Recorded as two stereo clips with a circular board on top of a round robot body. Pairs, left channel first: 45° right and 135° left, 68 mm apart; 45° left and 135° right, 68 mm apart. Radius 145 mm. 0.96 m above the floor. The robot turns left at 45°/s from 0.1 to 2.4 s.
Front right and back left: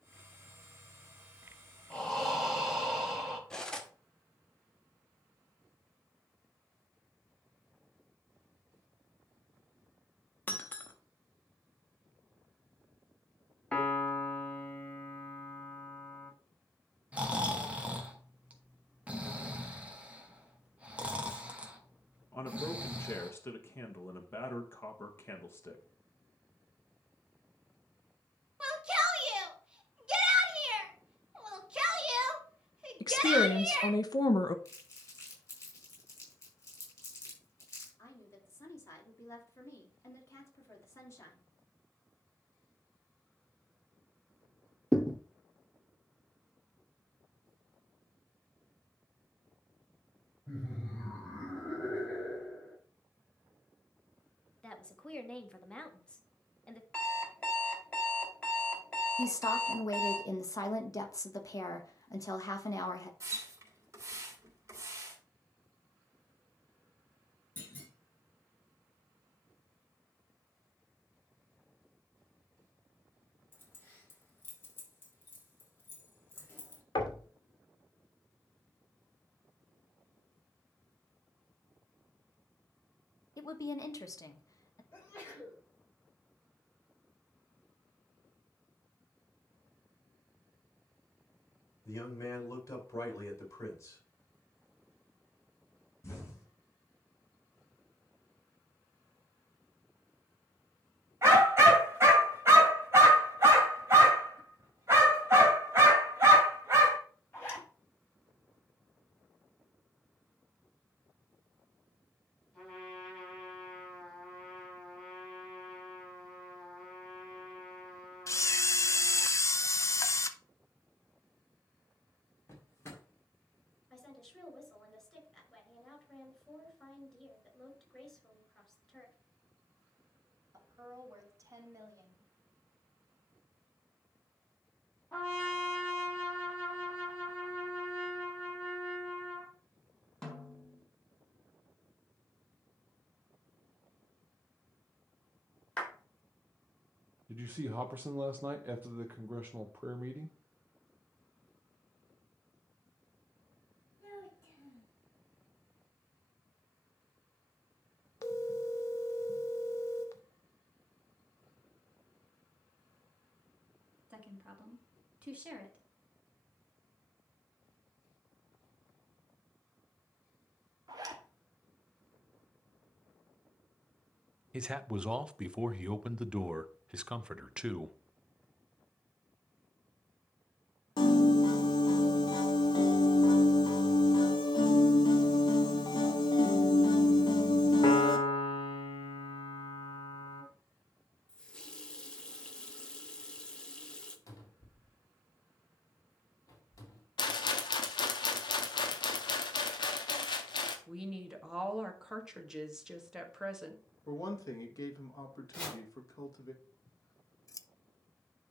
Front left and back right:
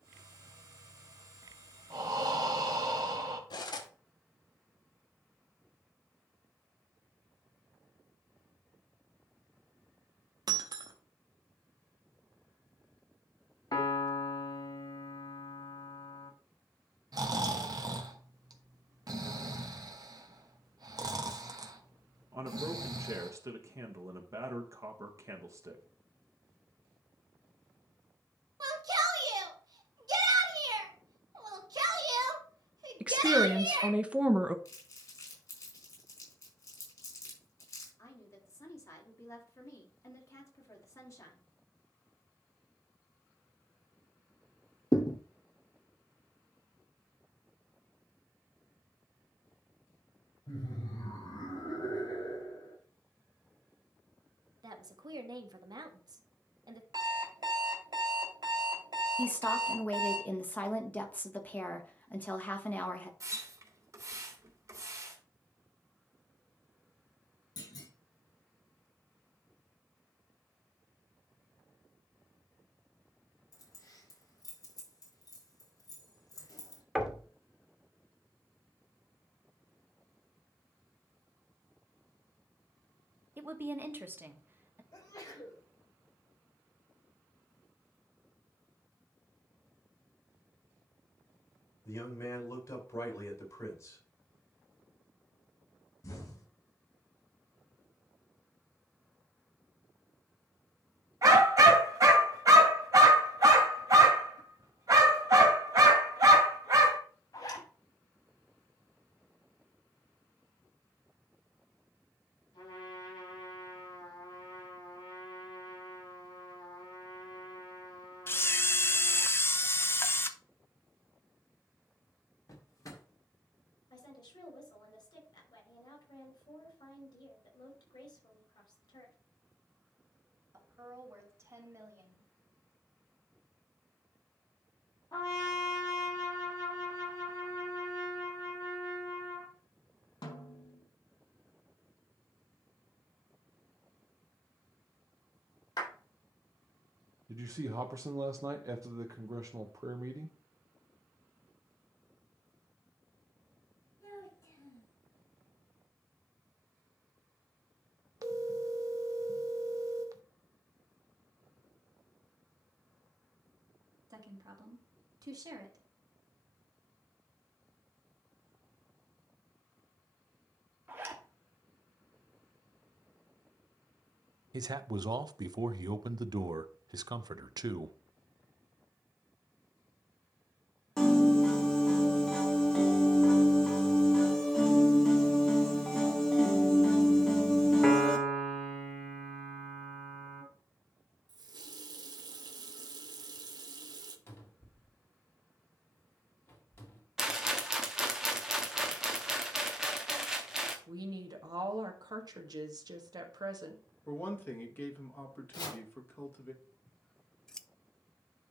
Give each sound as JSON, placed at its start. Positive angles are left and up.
{"t": 1.9, "sound": "breathing", "azimuth_deg": -120, "distance_m": 2.0}
{"t": 3.5, "sound": "cutlery clinking", "azimuth_deg": 35, "distance_m": 1.1}
{"t": 10.5, "sound": "breaking glass", "azimuth_deg": -110, "distance_m": 0.7}
{"t": 13.7, "sound": "a piano", "azimuth_deg": 25, "distance_m": 1.4}
{"t": 17.1, "sound": "snoring", "azimuth_deg": -155, "distance_m": 1.5}
{"t": 22.3, "sound": "a man speaking", "azimuth_deg": -100, "distance_m": 1.3}
{"t": 28.6, "sound": "a shout", "azimuth_deg": -150, "distance_m": 2.0}
{"t": 33.0, "sound": "a woman speaking", "azimuth_deg": -60, "distance_m": 1.0}
{"t": 34.6, "sound": "crumpling", "azimuth_deg": 5, "distance_m": 4.5}
{"t": 38.0, "sound": "a woman speaking", "azimuth_deg": 5, "distance_m": 3.0}
{"t": 44.9, "sound": "a thud", "azimuth_deg": 30, "distance_m": 0.5}
{"t": 50.5, "sound": "laughter", "azimuth_deg": 35, "distance_m": 4.0}
{"t": 54.6, "sound": "a woman speaking", "azimuth_deg": -120, "distance_m": 1.5}
{"t": 56.9, "sound": "an alarm clock", "azimuth_deg": -120, "distance_m": 2.5}
{"t": 59.2, "sound": "a woman speaking", "azimuth_deg": -15, "distance_m": 1.7}
{"t": 63.2, "sound": "a splash", "azimuth_deg": -175, "distance_m": 3.0}
{"t": 67.6, "sound": "a clunk", "azimuth_deg": 20, "distance_m": 3.5}
{"t": 73.5, "sound": "keys jangling", "azimuth_deg": 15, "distance_m": 2.5}
{"t": 77.0, "sound": "knocking", "azimuth_deg": -50, "distance_m": 1.6}
{"t": 83.4, "sound": "a woman speaking", "azimuth_deg": -80, "distance_m": 1.5}
{"t": 84.9, "sound": "a sneeze", "azimuth_deg": 10, "distance_m": 4.5}
{"t": 91.8, "sound": "a man speaking", "azimuth_deg": 5, "distance_m": 4.0}
{"t": 96.0, "sound": "an explosion", "azimuth_deg": 5, "distance_m": 5.0}
{"t": 101.2, "sound": "a dog barking", "azimuth_deg": -170, "distance_m": 1.9}
{"t": 107.3, "sound": "a zipper", "azimuth_deg": 15, "distance_m": 6.5}
{"t": 112.5, "sound": "a trumpet", "azimuth_deg": 35, "distance_m": 4.5}
{"t": 118.3, "sound": "a camera shutter", "azimuth_deg": -5, "distance_m": 0.9}
{"t": 122.5, "sound": "a drawer", "azimuth_deg": 5, "distance_m": 2.0}
{"t": 123.9, "sound": "a woman speaking", "azimuth_deg": 35, "distance_m": 5.0}
{"t": 130.5, "sound": "a woman speaking", "azimuth_deg": 180, "distance_m": 3.0}
{"t": 135.1, "sound": "a trumpet", "azimuth_deg": 20, "distance_m": 5.0}
{"t": 140.2, "sound": "a snare drum", "azimuth_deg": 40, "distance_m": 1.5}
{"t": 145.8, "sound": "a clap", "azimuth_deg": 30, "distance_m": 3.5}
{"t": 147.3, "sound": "a man speaking", "azimuth_deg": -165, "distance_m": 0.9}
{"t": 154.0, "sound": "a child speaking", "azimuth_deg": 5, "distance_m": 5.0}
{"t": 158.2, "sound": "a phone ringing", "azimuth_deg": -95, "distance_m": 0.8}
{"t": 164.1, "sound": "a woman speaking", "azimuth_deg": -155, "distance_m": 3.0}
{"t": 170.9, "sound": "a zipper", "azimuth_deg": 170, "distance_m": 1.6}
{"t": 174.5, "sound": "a man speaking", "azimuth_deg": -150, "distance_m": 0.6}
{"t": 181.0, "sound": "a piano", "azimuth_deg": -35, "distance_m": 0.7}
{"t": 187.8, "sound": "a piano", "azimuth_deg": -30, "distance_m": 1.0}
{"t": 191.3, "sound": "a running tap", "azimuth_deg": -125, "distance_m": 1.0}
{"t": 194.3, "sound": "a cupboard door", "azimuth_deg": -5, "distance_m": 2.5}
{"t": 197.2, "sound": "a rattle", "azimuth_deg": -50, "distance_m": 0.8}
{"t": 200.9, "sound": "a woman speaking", "azimuth_deg": -145, "distance_m": 1.7}
{"t": 204.1, "sound": "a man speaking", "azimuth_deg": -10, "distance_m": 1.8}
{"t": 205.5, "sound": "chopping", "azimuth_deg": 30, "distance_m": 5.0}
{"t": 206.9, "sound": "scissors", "azimuth_deg": -35, "distance_m": 0.7}